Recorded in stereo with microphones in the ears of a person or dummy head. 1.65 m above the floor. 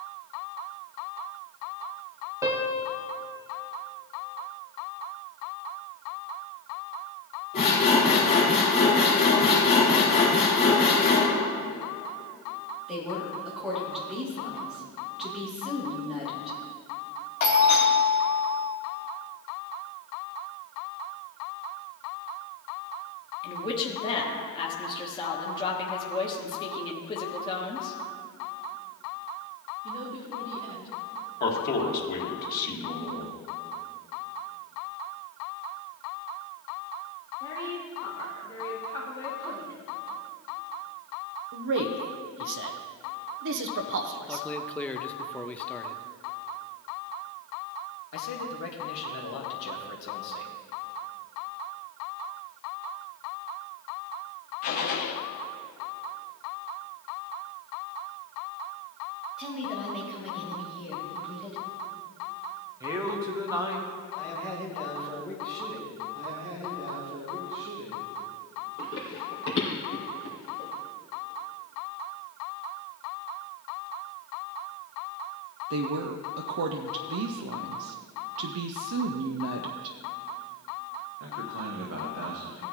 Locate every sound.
2.4 s a piano: 20° right (ahead or behind), 0.9 m
7.5 s sawing: 45° left (ahead or behind), 3.5 m
12.9 s a woman speaking: 5° right (ahead or behind), 3.5 m
17.4 s a doorbell: 45° left (ahead or behind), 2.5 m
23.4 s a woman speaking: 25° left (ahead or behind), 1.2 m
29.8 s a woman speaking: 30° right (ahead or behind), 2 m
31.4 s a man speaking: 50° left (ahead or behind), 1.9 m
37.4 s a woman speaking: 15° left (ahead or behind), 3 m
41.5 s a man speaking: 70° right (ahead or behind), 0.8 m
44.3 s a man speaking: 10° left (ahead or behind), 0.8 m
48.1 s a man speaking: 70° left (ahead or behind), 1.7 m
54.6 s a gunshot: 40° left (ahead or behind), 0.9 m
59.4 s a woman speaking: 5° right (ahead or behind), 3.5 m
62.8 s a man speaking: 20° right (ahead or behind), 1.2 m
64.2 s a man speaking: 5° left (ahead or behind), 2.5 m
66.1 s a man speaking: 40° right (ahead or behind), 1.8 m
68.8 s running footsteps: 40° left (ahead or behind), 2.5 m; by 70.7 s 55° left (ahead or behind), 4 m
75.7 s a woman speaking: 70° right (ahead or behind), 0.5 m
81.2 s a man speaking: 75° right (ahead or behind), 1.2 m